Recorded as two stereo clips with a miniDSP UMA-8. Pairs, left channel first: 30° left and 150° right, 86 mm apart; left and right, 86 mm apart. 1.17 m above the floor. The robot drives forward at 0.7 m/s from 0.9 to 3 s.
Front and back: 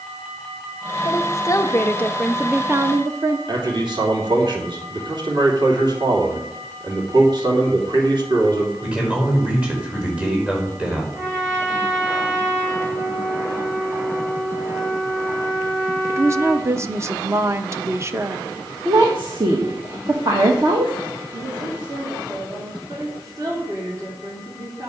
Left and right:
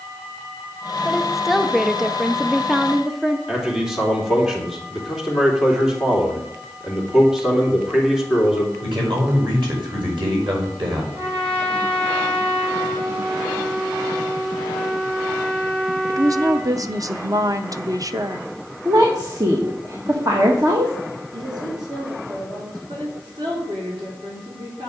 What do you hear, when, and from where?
1.1 s a woman speaking: straight ahead, 1.0 m; by 3.4 s 175° right, 0.7 m
3.5 s a man speaking: 175° right, 3 m
8.8 s a man speaking: 75° right, 5 m
11.1 s a trumpet: 95° right, 6 m
16.1 s a woman speaking: 110° right, 0.7 m
18.9 s a woman speaking: 130° right, 1.5 m
21.3 s a woman speaking: 120° right, 6 m
22.9 s a woman speaking: 105° right, 3 m